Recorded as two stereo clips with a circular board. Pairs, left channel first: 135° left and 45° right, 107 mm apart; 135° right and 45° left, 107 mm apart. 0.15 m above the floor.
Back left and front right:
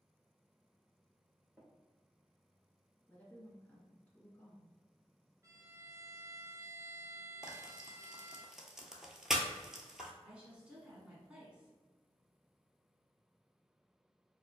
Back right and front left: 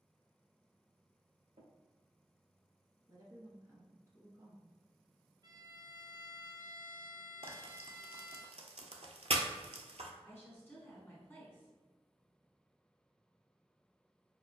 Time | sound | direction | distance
1.6 | tapping | 30° left | 1.9 m
3.1 | a woman speaking | 65° left | 1.8 m
5.4 | a violin | 10° left | 1.4 m
7.4 | frying | 40° left | 0.7 m
10.2 | a woman speaking | 110° right | 1.3 m